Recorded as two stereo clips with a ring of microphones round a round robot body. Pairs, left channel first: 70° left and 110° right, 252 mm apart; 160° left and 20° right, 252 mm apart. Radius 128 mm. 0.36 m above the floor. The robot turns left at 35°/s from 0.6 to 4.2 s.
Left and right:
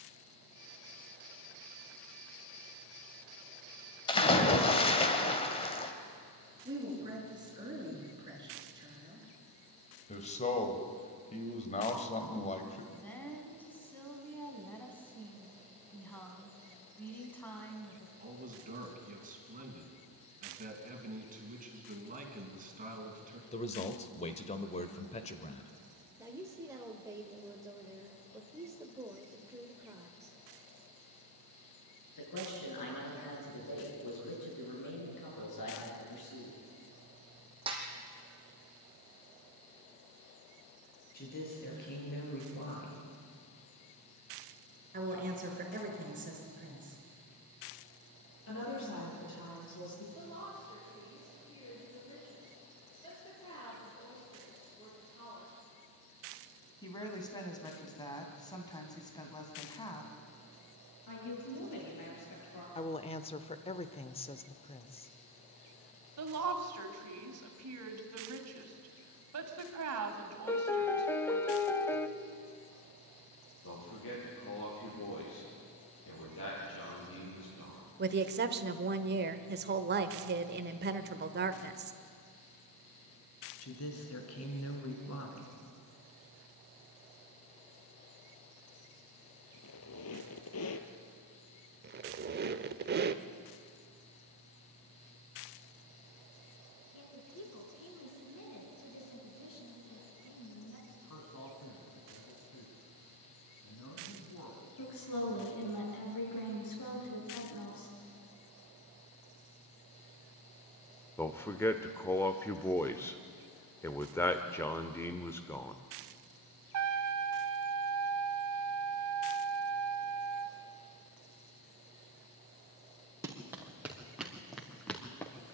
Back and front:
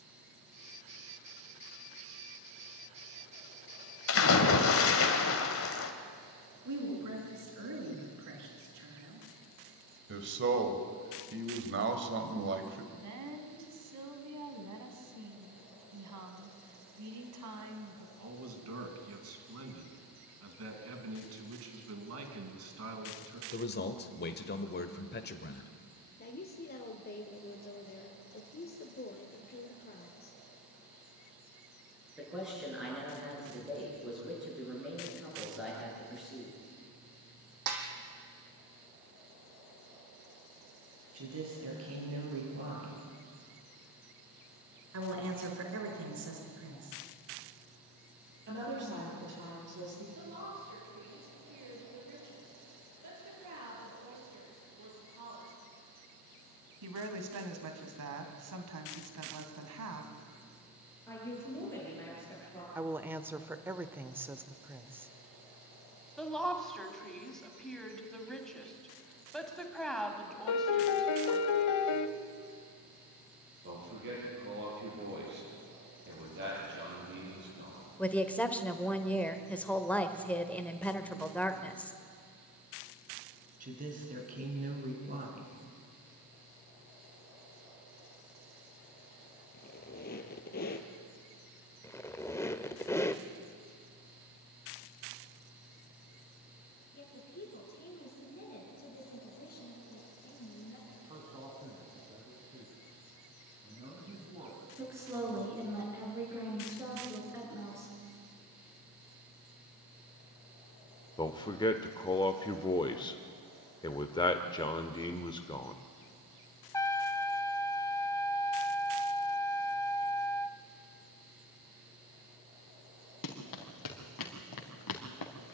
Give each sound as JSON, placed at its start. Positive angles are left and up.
{"t": 4.1, "sound": "a splash", "azimuth_deg": 135, "distance_m": 1.6}
{"t": 6.7, "sound": "a woman speaking", "azimuth_deg": -40, "distance_m": 5.5}
{"t": 10.1, "sound": "a man speaking", "azimuth_deg": 10, "distance_m": 2.0}
{"t": 12.9, "sound": "a woman speaking", "azimuth_deg": -15, "distance_m": 3.0}
{"t": 18.2, "sound": "a man speaking", "azimuth_deg": -55, "distance_m": 3.5}
{"t": 23.5, "sound": "a man speaking", "azimuth_deg": 125, "distance_m": 1.1}
{"t": 26.2, "sound": "a woman speaking", "azimuth_deg": 175, "distance_m": 1.4}
{"t": 32.2, "sound": "a man speaking", "azimuth_deg": 65, "distance_m": 7.5}
{"t": 37.7, "sound": "a snare drum", "azimuth_deg": -40, "distance_m": 3.0}
{"t": 41.1, "sound": "a woman speaking", "azimuth_deg": 15, "distance_m": 7.5}
{"t": 44.9, "sound": "a woman speaking", "azimuth_deg": -55, "distance_m": 4.5}
{"t": 48.5, "sound": "a woman speaking", "azimuth_deg": 25, "distance_m": 9.5}
{"t": 50.1, "sound": "a woman speaking", "azimuth_deg": -5, "distance_m": 7.5}
{"t": 56.8, "sound": "a woman speaking", "azimuth_deg": -5, "distance_m": 2.5}
{"t": 61.1, "sound": "a woman speaking", "azimuth_deg": 75, "distance_m": 7.0}
{"t": 62.8, "sound": "a woman speaking", "azimuth_deg": 45, "distance_m": 0.8}
{"t": 66.2, "sound": "a woman speaking", "azimuth_deg": -115, "distance_m": 2.5}
{"t": 70.5, "sound": "a piano", "azimuth_deg": 150, "distance_m": 1.0}
{"t": 73.6, "sound": "a man speaking", "azimuth_deg": 25, "distance_m": 7.5}
{"t": 78.0, "sound": "a woman speaking", "azimuth_deg": -120, "distance_m": 1.1}
{"t": 83.6, "sound": "a woman speaking", "azimuth_deg": 35, "distance_m": 3.5}
{"t": 89.5, "sound": "a squeak", "azimuth_deg": 100, "distance_m": 1.4}
{"t": 91.8, "sound": "a squeak", "azimuth_deg": -130, "distance_m": 0.7}
{"t": 96.9, "sound": "a woman speaking", "azimuth_deg": 105, "distance_m": 5.0}
{"t": 100.9, "sound": "a man speaking", "azimuth_deg": 50, "distance_m": 3.0}
{"t": 104.8, "sound": "a woman speaking", "azimuth_deg": 55, "distance_m": 6.0}
{"t": 111.2, "sound": "a man speaking", "azimuth_deg": 130, "distance_m": 0.8}
{"t": 116.7, "sound": "a trumpet", "azimuth_deg": -125, "distance_m": 0.8}
{"t": 123.2, "sound": "running footsteps", "azimuth_deg": 170, "distance_m": 3.5}